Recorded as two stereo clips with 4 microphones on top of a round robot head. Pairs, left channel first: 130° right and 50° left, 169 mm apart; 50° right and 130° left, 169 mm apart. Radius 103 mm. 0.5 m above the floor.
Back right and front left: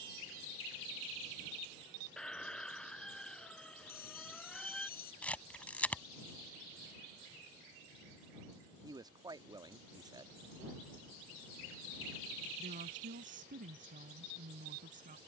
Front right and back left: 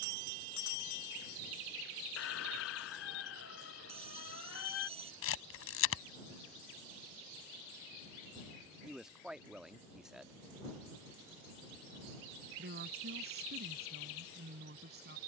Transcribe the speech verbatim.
He was quite willing, he said. There are still spitting stones in the north of Scotland.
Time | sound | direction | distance
2.2 | a squeak | 45° right | ?
3.9 | a bell | 170° right | ?
5.2 | a camera shutter | 45° right | ?
8.8 | a man speaking | 50° left | ?
12.6 | a woman speaking | 95° left | ?